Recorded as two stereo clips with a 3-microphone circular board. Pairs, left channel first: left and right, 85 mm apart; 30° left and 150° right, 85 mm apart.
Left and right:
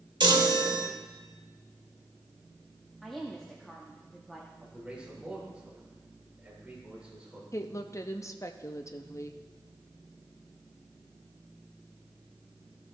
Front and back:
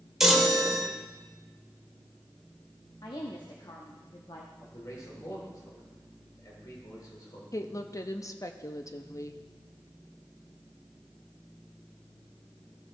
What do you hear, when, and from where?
0.2 s a chime: 65° right, 1.0 m
3.0 s a woman speaking: 5° left, 0.9 m
4.6 s a man speaking: 15° right, 3 m
7.5 s a woman speaking: 60° left, 0.6 m